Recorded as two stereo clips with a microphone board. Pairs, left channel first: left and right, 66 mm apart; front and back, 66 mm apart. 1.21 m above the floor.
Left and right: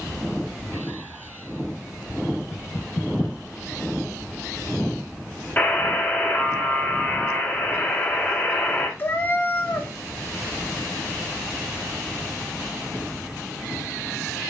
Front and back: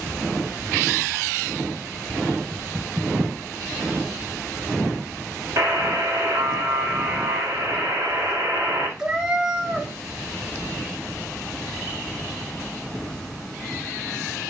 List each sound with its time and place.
2.5 s knocking: 125° left, 1.7 m
5.6 s a buzzer: 145° left, 1.1 m
9.0 s a cat meowing: 115° left, 0.6 m